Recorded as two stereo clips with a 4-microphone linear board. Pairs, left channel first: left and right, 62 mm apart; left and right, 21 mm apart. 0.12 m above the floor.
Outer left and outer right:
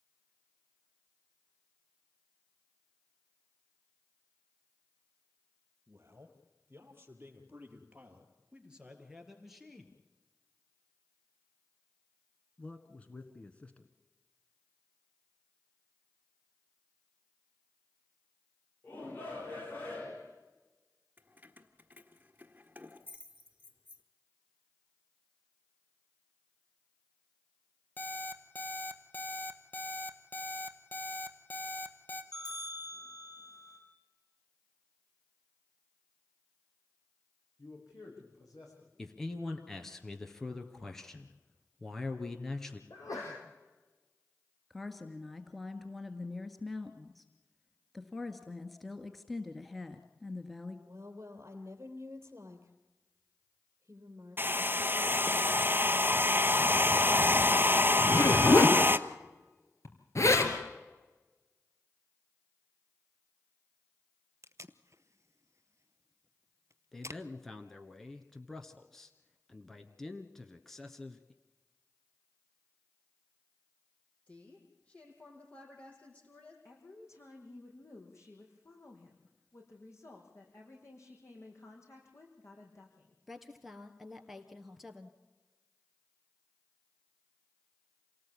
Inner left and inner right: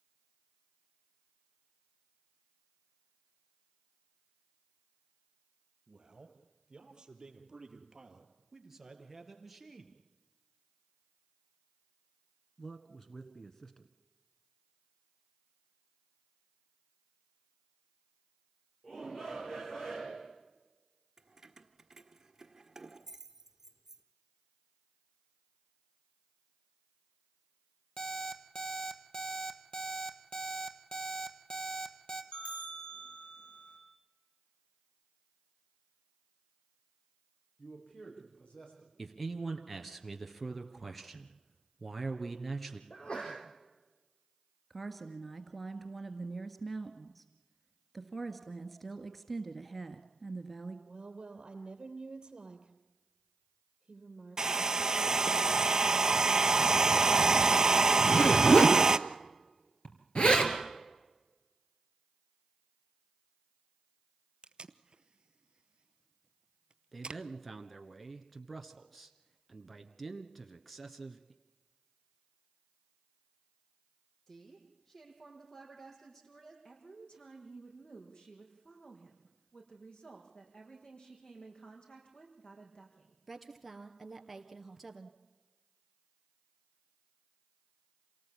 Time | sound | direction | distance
5.9 | a man speaking | 45° right (ahead or behind) | 4.5 m
12.6 | a man speaking | 20° left (ahead or behind) | 1.4 m
18.8 | a shout | 35° left (ahead or behind) | 7 m
21.2 | keys jangling | 25° right (ahead or behind) | 1.5 m
28.0 | an alarm clock | 30° left (ahead or behind) | 1.6 m
32.3 | a bell | 80° left | 5 m
37.6 | a man speaking | 70° left (ahead or behind) | 8.5 m
39.0 | a man speaking | 5° left (ahead or behind) | 2 m
42.9 | a sneeze | 60° left (ahead or behind) | 4.5 m
44.7 | a woman speaking | centre (ahead or behind) | 1.6 m
50.9 | a woman speaking | 45° right (ahead or behind) | 3 m
54.4 | a hair dryer | 35° right (ahead or behind) | 0.8 m
58.0 | a zipper | 50° left (ahead or behind) | 3 m
64.4 | tape being pulled | 50° right (ahead or behind) | 0.8 m
66.9 | a man speaking | 5° left (ahead or behind) | 1.3 m
74.3 | a woman speaking | 20° left (ahead or behind) | 6 m
76.7 | a woman speaking | 50° left (ahead or behind) | 5 m
83.3 | a woman speaking | 5° right (ahead or behind) | 2 m